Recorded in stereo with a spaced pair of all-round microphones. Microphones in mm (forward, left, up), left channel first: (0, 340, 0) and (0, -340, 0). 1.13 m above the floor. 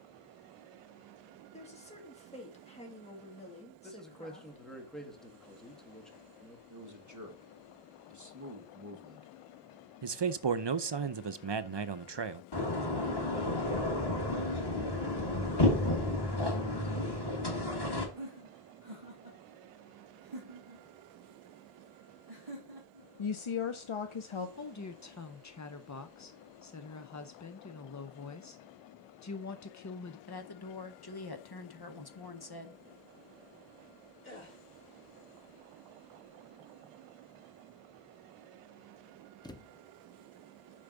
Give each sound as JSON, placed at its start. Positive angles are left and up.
{"t": 1.5, "sound": "a woman speaking", "side_deg": 10, "distance_m": 2.0}
{"t": 3.8, "sound": "a man speaking", "side_deg": 0, "distance_m": 1.6}
{"t": 6.7, "sound": "a man speaking", "side_deg": -25, "distance_m": 1.5}
{"t": 10.0, "sound": "a man speaking", "side_deg": -45, "distance_m": 0.5}
{"t": 12.5, "sound": "a door slam", "side_deg": 35, "distance_m": 1.5}
{"t": 18.2, "sound": "laughter", "side_deg": -55, "distance_m": 2.0}
{"t": 23.2, "sound": "a woman speaking", "side_deg": 50, "distance_m": 0.6}
{"t": 24.6, "sound": "a woman speaking", "side_deg": 30, "distance_m": 0.5}
{"t": 30.3, "sound": "a woman speaking", "side_deg": 35, "distance_m": 0.9}
{"t": 34.2, "sound": "a gasp", "side_deg": 15, "distance_m": 4.0}
{"t": 39.4, "sound": "a thud", "side_deg": 5, "distance_m": 0.5}